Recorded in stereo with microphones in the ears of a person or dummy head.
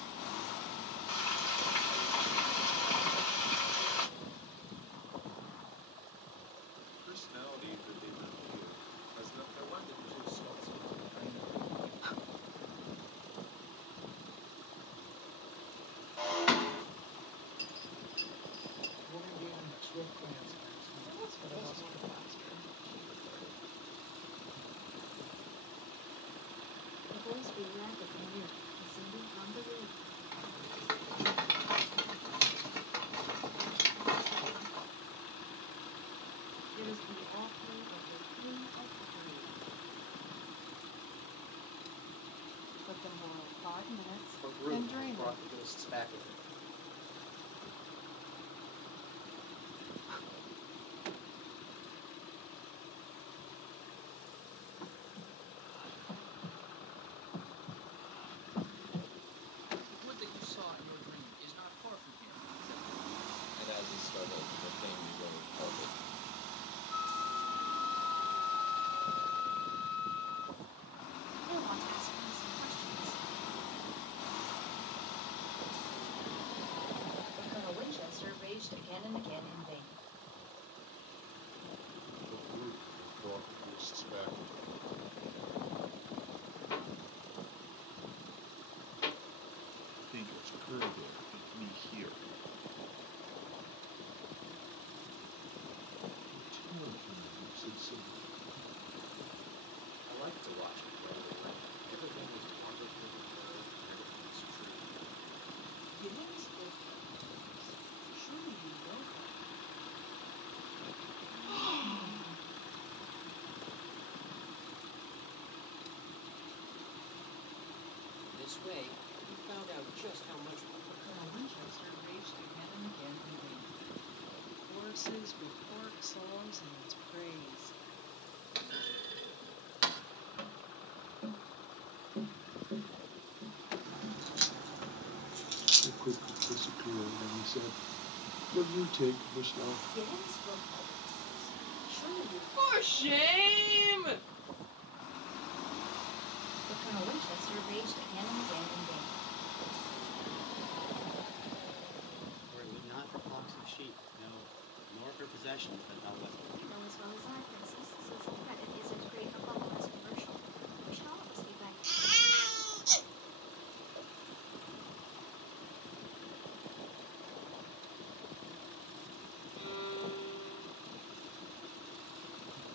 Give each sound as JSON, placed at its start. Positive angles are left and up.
{"t": 1.1, "sound": "frying", "side_deg": 15, "distance_m": 2.0}
{"t": 6.8, "sound": "a man speaking", "side_deg": -75, "distance_m": 1.1}
{"t": 9.5, "sound": "a man speaking", "side_deg": 50, "distance_m": 1.5}
{"t": 12.0, "sound": "breathing", "side_deg": -55, "distance_m": 1.4}
{"t": 16.2, "sound": "breaking glass", "side_deg": 0, "distance_m": 2.0}
{"t": 17.6, "sound": "a dropped coin", "side_deg": -5, "distance_m": 0.7}
{"t": 19.1, "sound": "a man speaking", "side_deg": 5, "distance_m": 1.1}
{"t": 21.1, "sound": "a woman speaking", "side_deg": -5, "distance_m": 2.0}
{"t": 27.1, "sound": "a woman speaking", "side_deg": -10, "distance_m": 1.0}
{"t": 30.3, "sound": "a rattle", "side_deg": -10, "distance_m": 0.6}
{"t": 36.8, "sound": "a woman speaking", "side_deg": -55, "distance_m": 1.3}
{"t": 42.9, "sound": "a woman speaking", "side_deg": 25, "distance_m": 0.6}
{"t": 44.4, "sound": "a man speaking", "side_deg": 5, "distance_m": 1.6}
{"t": 50.1, "sound": "breathing", "side_deg": -5, "distance_m": 1.0}
{"t": 54.8, "sound": "breathing", "side_deg": 10, "distance_m": 2.0}
{"t": 59.9, "sound": "a man speaking", "side_deg": -60, "distance_m": 0.6}
{"t": 63.6, "sound": "a man speaking", "side_deg": 40, "distance_m": 0.7}
{"t": 66.9, "sound": "a flute", "side_deg": 15, "distance_m": 0.7}
{"t": 71.5, "sound": "a woman speaking", "side_deg": -40, "distance_m": 1.0}
{"t": 77.4, "sound": "a woman speaking", "side_deg": -10, "distance_m": 2.0}
{"t": 82.3, "sound": "a man speaking", "side_deg": -40, "distance_m": 1.1}
{"t": 86.7, "sound": "hammering", "side_deg": 20, "distance_m": 0.8}
{"t": 90.1, "sound": "a man speaking", "side_deg": -50, "distance_m": 0.6}
{"t": 96.3, "sound": "a man speaking", "side_deg": -40, "distance_m": 0.9}
{"t": 100.1, "sound": "a man speaking", "side_deg": -45, "distance_m": 0.9}
{"t": 105.9, "sound": "a woman speaking", "side_deg": 50, "distance_m": 1.2}
{"t": 111.3, "sound": "a gasp", "side_deg": 20, "distance_m": 2.0}
{"t": 118.2, "sound": "a man speaking", "side_deg": 0, "distance_m": 1.4}
{"t": 120.9, "sound": "a woman speaking", "side_deg": -5, "distance_m": 2.0}
{"t": 124.4, "sound": "a woman speaking", "side_deg": 40, "distance_m": 0.5}
{"t": 128.6, "sound": "a clunk", "side_deg": -55, "distance_m": 0.7}
{"t": 130.4, "sound": "tapping", "side_deg": -45, "distance_m": 0.9}
{"t": 133.8, "sound": "a crack", "side_deg": -55, "distance_m": 0.6}
{"t": 135.8, "sound": "a man speaking", "side_deg": -20, "distance_m": 0.8}
{"t": 139.9, "sound": "a woman speaking", "side_deg": -10, "distance_m": 2.0}
{"t": 142.6, "sound": "a shout", "side_deg": -25, "distance_m": 1.0}
{"t": 146.7, "sound": "a woman speaking", "side_deg": -5, "distance_m": 1.1}
{"t": 152.5, "sound": "a man speaking", "side_deg": 55, "distance_m": 0.9}
{"t": 156.6, "sound": "a woman speaking", "side_deg": -10, "distance_m": 1.7}
{"t": 161.8, "sound": "a baby crying", "side_deg": -60, "distance_m": 1.3}
{"t": 163.9, "sound": "a pop", "side_deg": -60, "distance_m": 1.5}
{"t": 169.6, "sound": "a violin", "side_deg": -25, "distance_m": 1.1}